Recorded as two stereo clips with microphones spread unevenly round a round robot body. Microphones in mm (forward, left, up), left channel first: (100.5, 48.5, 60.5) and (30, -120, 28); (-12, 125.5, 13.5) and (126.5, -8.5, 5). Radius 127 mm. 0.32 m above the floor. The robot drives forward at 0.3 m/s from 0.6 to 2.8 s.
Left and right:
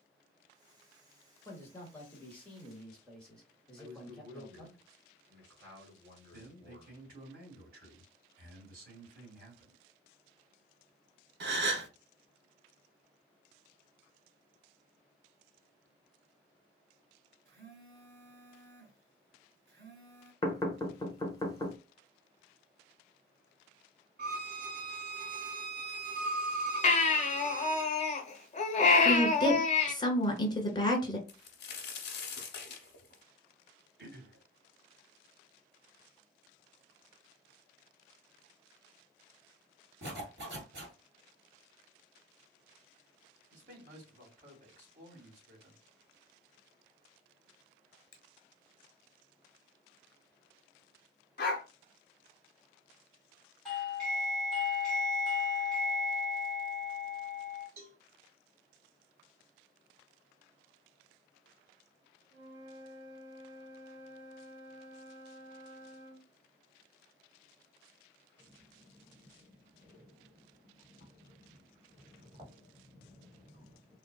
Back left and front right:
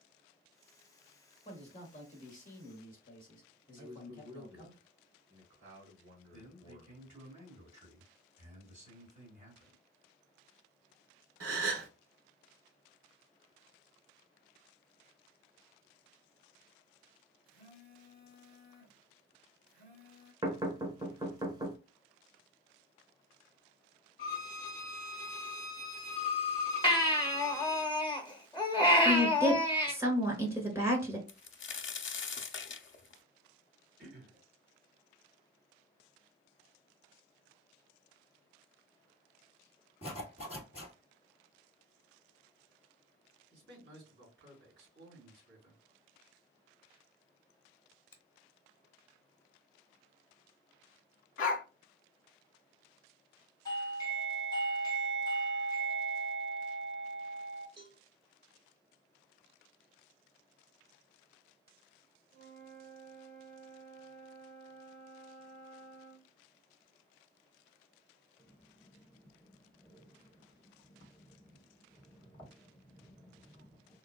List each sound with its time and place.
1.4 s a man speaking: 145° left, 1.2 m; by 4.8 s 160° left, 1.4 m
3.8 s a man speaking: 100° right, 2 m
6.3 s a man speaking: 105° right, 2.5 m
11.4 s a gasp: 85° right, 0.7 m
17.4 s a phone buzzing: 115° right, 1.5 m
20.4 s knocking: straight ahead, 1.0 m
24.2 s a violin: 165° right, 0.8 m
26.8 s a baby crying: 90° left, 0.8 m
29.1 s a woman speaking: 10° left, 1.2 m
31.3 s a crack: 115° left, 0.7 m
34.0 s throat clearing: 90° right, 1.2 m
40.0 s a zipper: 155° right, 1.1 m
43.5 s a man speaking: 80° right, 2.5 m
48.1 s a finger snap: 90° left, 1.1 m
51.4 s a dog barking: 120° left, 0.7 m
53.6 s a doorbell: 175° left, 1.5 m
57.8 s a cowbell: 120° right, 1.7 m
62.3 s a flute: 110° right, 0.6 m
68.4 s breathing: 165° right, 1.3 m